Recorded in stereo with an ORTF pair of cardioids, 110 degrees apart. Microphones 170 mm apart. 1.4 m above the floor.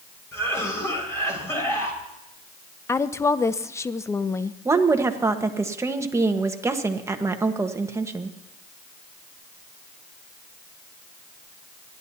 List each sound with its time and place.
0.3 s a cough: 20° left, 5.5 m
2.9 s a woman speaking: 20° left, 0.7 m
4.7 s a woman speaking: 15° right, 1.4 m